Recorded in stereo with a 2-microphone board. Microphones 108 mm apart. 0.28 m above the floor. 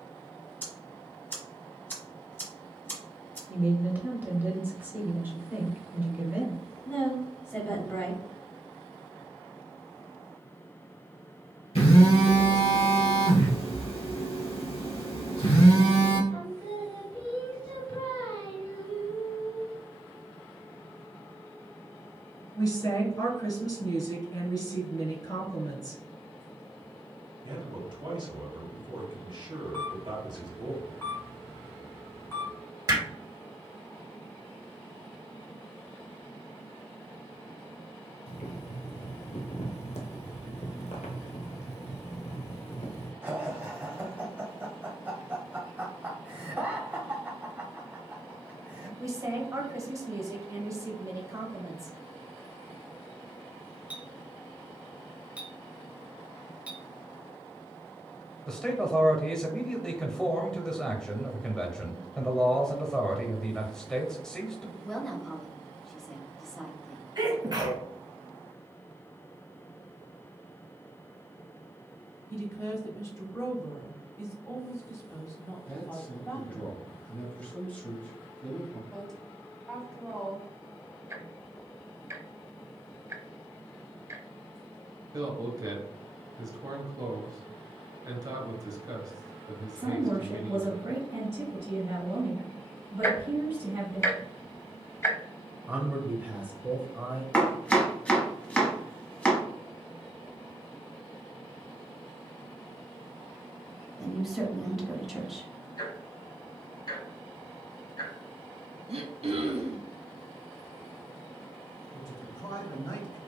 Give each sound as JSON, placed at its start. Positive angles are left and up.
{"t": 0.6, "sound": "ticking", "side_deg": 20, "distance_m": 1.1}
{"t": 3.5, "sound": "a woman speaking", "side_deg": -20, "distance_m": 1.0}
{"t": 6.8, "sound": "a woman speaking", "side_deg": 20, "distance_m": 1.6}
{"t": 11.8, "sound": "a phone buzzing", "side_deg": 75, "distance_m": 2.0}
{"t": 16.3, "sound": "singing", "side_deg": 45, "distance_m": 1.5}
{"t": 22.6, "sound": "a woman speaking", "side_deg": 40, "distance_m": 1.7}
{"t": 27.4, "sound": "a man speaking", "side_deg": -45, "distance_m": 2.0}
{"t": 29.7, "sound": "a camera shutter", "side_deg": 25, "distance_m": 1.4}
{"t": 32.9, "sound": "hammering", "side_deg": -40, "distance_m": 1.6}
{"t": 38.3, "sound": "boiling", "side_deg": 80, "distance_m": 1.0}
{"t": 43.2, "sound": "laughter", "side_deg": -20, "distance_m": 1.1}
{"t": 49.0, "sound": "a woman speaking", "side_deg": -30, "distance_m": 1.1}
{"t": 53.9, "sound": "a clink", "side_deg": -10, "distance_m": 0.6}
{"t": 58.5, "sound": "a man speaking", "side_deg": 5, "distance_m": 0.9}
{"t": 64.8, "sound": "a woman speaking", "side_deg": 5, "distance_m": 0.9}
{"t": 67.2, "sound": "a sneeze", "side_deg": -40, "distance_m": 1.5}
{"t": 72.3, "sound": "a woman speaking", "side_deg": 25, "distance_m": 1.1}
{"t": 75.7, "sound": "a man speaking", "side_deg": 15, "distance_m": 1.3}
{"t": 78.9, "sound": "a woman speaking", "side_deg": 5, "distance_m": 1.8}
{"t": 81.1, "sound": "ticking", "side_deg": -25, "distance_m": 0.5}
{"t": 85.1, "sound": "a man speaking", "side_deg": -35, "distance_m": 1.2}
{"t": 89.8, "sound": "a woman speaking", "side_deg": -30, "distance_m": 1.8}
{"t": 93.0, "sound": "ticking", "side_deg": 25, "distance_m": 0.7}
{"t": 95.7, "sound": "a man speaking", "side_deg": -15, "distance_m": 1.0}
{"t": 97.3, "sound": "chopping", "side_deg": 10, "distance_m": 1.1}
{"t": 104.0, "sound": "a woman speaking", "side_deg": 0, "distance_m": 1.3}
{"t": 105.8, "sound": "ticking", "side_deg": 40, "distance_m": 2.0}
{"t": 108.9, "sound": "throat clearing", "side_deg": -70, "distance_m": 1.2}
{"t": 111.9, "sound": "a man speaking", "side_deg": 35, "distance_m": 1.5}